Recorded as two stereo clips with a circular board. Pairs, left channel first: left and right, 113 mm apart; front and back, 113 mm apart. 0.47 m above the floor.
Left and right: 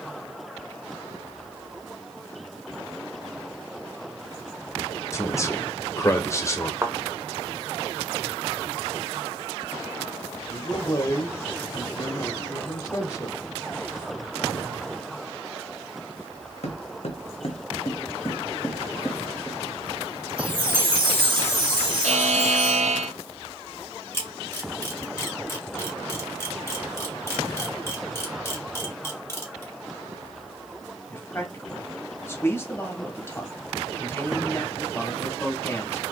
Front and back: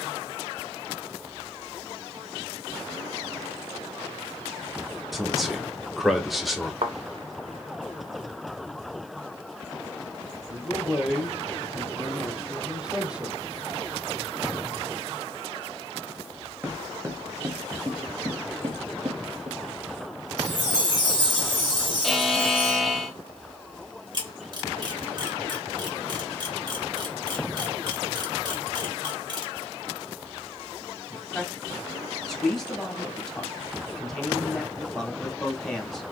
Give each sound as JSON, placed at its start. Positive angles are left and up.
{"t": 5.1, "sound": "a man speaking", "azimuth_deg": 90, "distance_m": 0.9}
{"t": 6.8, "sound": "a thud", "azimuth_deg": -155, "distance_m": 0.7}
{"t": 10.5, "sound": "a man speaking", "azimuth_deg": 105, "distance_m": 1.3}
{"t": 16.6, "sound": "footsteps", "azimuth_deg": 105, "distance_m": 1.4}
{"t": 20.4, "sound": "a chime", "azimuth_deg": -45, "distance_m": 1.1}
{"t": 22.0, "sound": "a buzzer", "azimuth_deg": -90, "distance_m": 0.8}
{"t": 24.1, "sound": "a camera shutter", "azimuth_deg": 150, "distance_m": 1.8}
{"t": 31.1, "sound": "a man speaking", "azimuth_deg": 80, "distance_m": 1.3}